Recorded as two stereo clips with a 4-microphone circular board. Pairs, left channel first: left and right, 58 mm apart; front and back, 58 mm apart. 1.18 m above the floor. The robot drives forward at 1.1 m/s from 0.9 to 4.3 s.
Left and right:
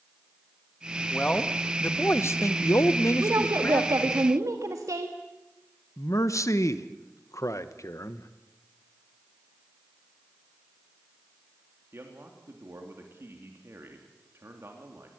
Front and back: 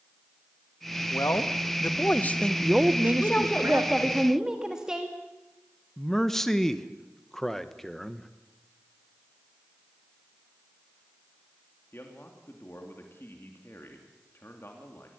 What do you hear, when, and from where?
1.1 s a man speaking: 25° left, 2.0 m; by 4.2 s 155° left, 1.9 m
3.2 s a woman speaking: 60° right, 1.7 m; by 5.2 s 105° right, 1.5 m
6.0 s a man speaking: 80° left, 1.0 m
11.9 s a man speaking: 45° right, 2.5 m